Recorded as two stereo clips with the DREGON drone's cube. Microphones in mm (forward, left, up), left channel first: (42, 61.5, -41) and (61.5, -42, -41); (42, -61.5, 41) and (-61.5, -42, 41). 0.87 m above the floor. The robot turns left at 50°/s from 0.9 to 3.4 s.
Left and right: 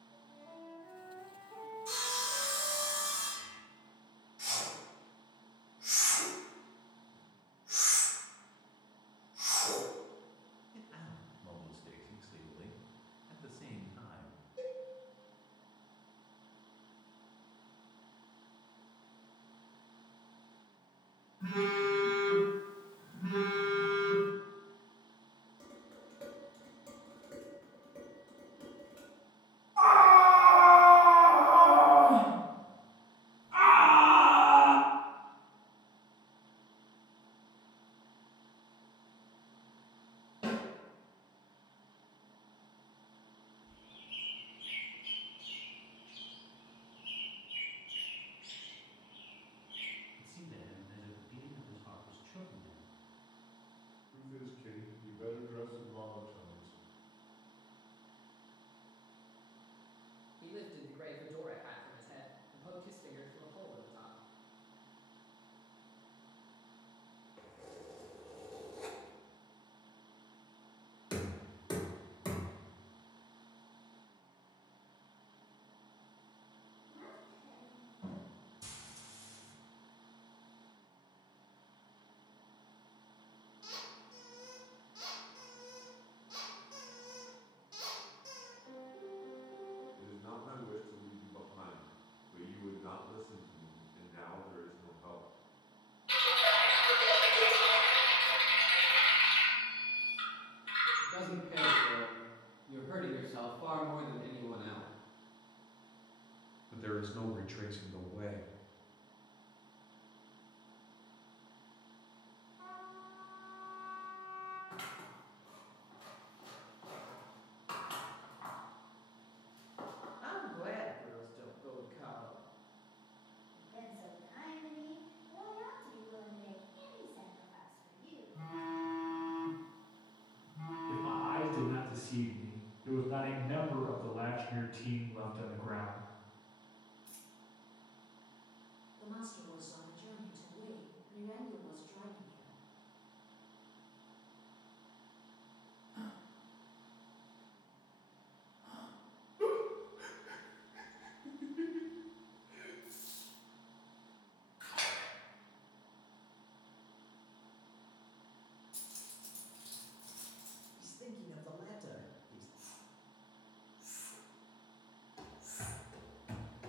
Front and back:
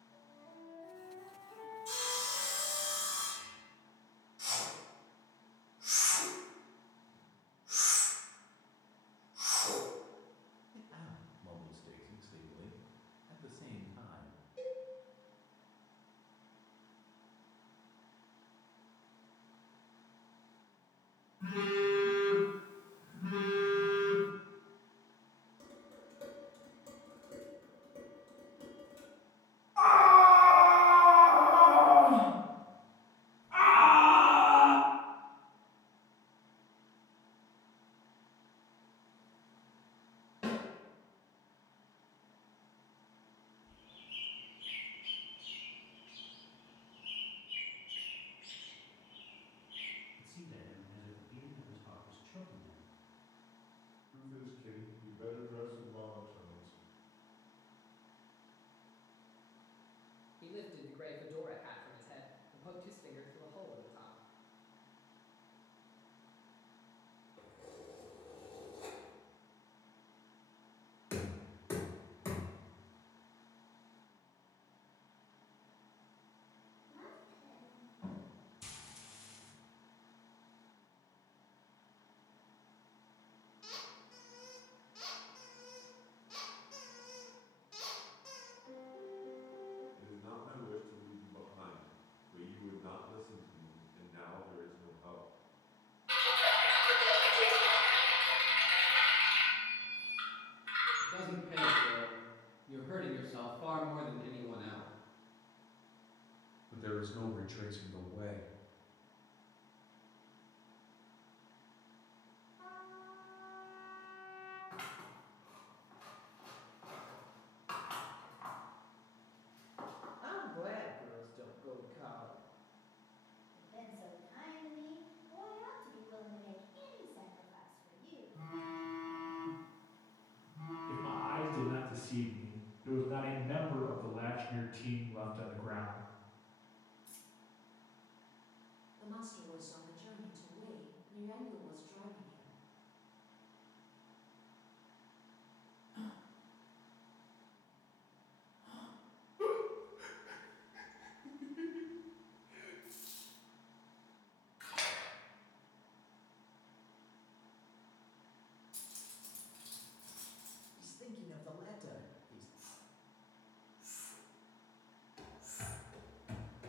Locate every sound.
0.1 s a flute: straight ahead, 0.7 m; by 2.9 s 100° right, 0.7 m
1.9 s sawing: 5° right, 1.6 m; by 3.6 s 85° right, 1.6 m
4.4 s a whoosh: 140° right, 1.7 m
10.7 s a man speaking: straight behind, 0.6 m
14.6 s a cowbell: 90° right, 0.9 m
21.4 s a phone buzzing: 55° left, 1.3 m
25.6 s dishes clattering: 155° right, 1.1 m
29.8 s a scream: 90° right, 1.1 m
40.4 s a snare drum: 95° right, 1.8 m
43.7 s a bird: 130° right, 1.3 m
50.2 s a man speaking: 140° right, 1.7 m
54.1 s a man speaking: 135° right, 1.3 m
60.4 s a man speaking: 55° right, 0.5 m
67.4 s keys jangling: 15° left, 0.5 m
71.1 s knocking: 55° left, 1.0 m
76.9 s a child speaking: 85° right, 1.7 m
78.6 s frying: 105° right, 0.6 m
83.6 s a squeak: 90° right, 0.7 m
88.6 s a piano: 60° left, 1.4 m
90.0 s a man speaking: 150° left, 1.2 m
96.1 s typing on a keyboard: 100° left, 1.3 m
101.0 s a man speaking: 105° right, 0.9 m
106.7 s a man speaking: 25° left, 0.7 m
112.6 s a trumpet: 35° right, 0.6 m
114.7 s scissors: 65° left, 1.0 m
120.2 s a woman speaking: 175° right, 0.6 m
123.5 s a woman speaking: 35° left, 1.7 m
128.3 s a phone buzzing: 160° right, 1.1 m
130.9 s a man speaking: 85° right, 1.8 m
137.1 s a dropped coin: 20° left, 0.9 m
139.0 s a woman speaking: 120° left, 1.0 m
145.9 s a gasp: 20° right, 0.6 m
149.4 s a giggle: 130° right, 1.0 m
152.8 s a dropped coin: 75° left, 0.8 m
154.6 s a splash: 100° right, 1.0 m
158.7 s keys jangling: 85° right, 1.7 m
160.8 s a man speaking: 45° right, 0.7 m
162.6 s a whoosh: 85° right, 1.7 m
165.2 s running footsteps: 75° left, 1.0 m; by 166.7 s 175° left, 0.9 m